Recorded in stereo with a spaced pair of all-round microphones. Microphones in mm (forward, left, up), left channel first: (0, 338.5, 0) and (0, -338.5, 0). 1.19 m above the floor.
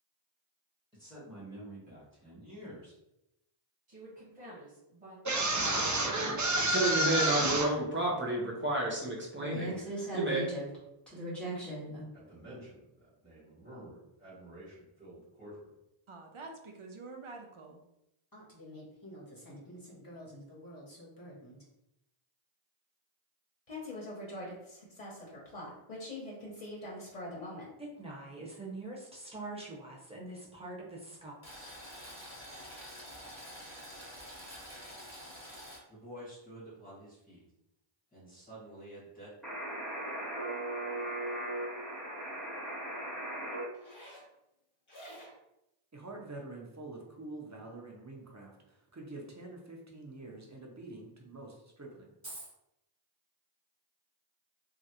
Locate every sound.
0.9 s a man speaking: 10° left (ahead or behind), 1.3 m; by 3.0 s 30° right (ahead or behind), 1.7 m
3.9 s a woman speaking: 60° right (ahead or behind), 1.4 m
5.2 s a scream: 30° right (ahead or behind), 0.5 m
6.7 s a man speaking: 20° right (ahead or behind), 0.6 m
9.4 s a woman speaking: centre (ahead or behind), 1.7 m
12.1 s a man speaking: 15° right (ahead or behind), 1.9 m
16.1 s a woman speaking: 50° right (ahead or behind), 0.6 m
18.3 s a woman speaking: 30° left (ahead or behind), 1.1 m
23.7 s a woman speaking: 85° left, 0.8 m
27.8 s a woman speaking: 10° right (ahead or behind), 0.7 m
31.4 s boiling: 25° left (ahead or behind), 0.7 m
35.9 s a man speaking: 10° left (ahead or behind), 1.5 m
39.4 s a buzzer: centre (ahead or behind), 1.4 m
43.7 s a zipper: 45° left (ahead or behind), 0.8 m
45.9 s a man speaking: 25° right (ahead or behind), 0.5 m
52.2 s a dropped coin: 50° right (ahead or behind), 1.7 m